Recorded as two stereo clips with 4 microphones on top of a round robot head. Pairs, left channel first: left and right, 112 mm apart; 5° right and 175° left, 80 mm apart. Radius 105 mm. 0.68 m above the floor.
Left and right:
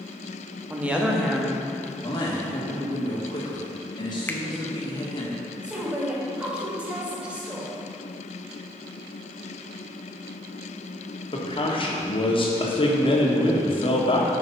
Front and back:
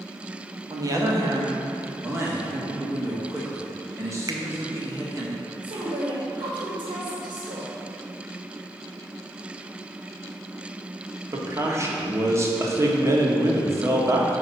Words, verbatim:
On the other hand, Milan had to move quickly, and as soon as we could hit him, the passion was a thick men and women fell back.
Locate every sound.
0.7 s a woman speaking: 165° right, 1.4 m; by 1.9 s 160° left, 1.2 m
2.0 s a man speaking: 130° left, 1.6 m
4.3 s a finger snap: 160° left, 0.7 m
5.6 s a woman speaking: 170° right, 2.5 m
11.3 s a man speaking: 125° left, 1.4 m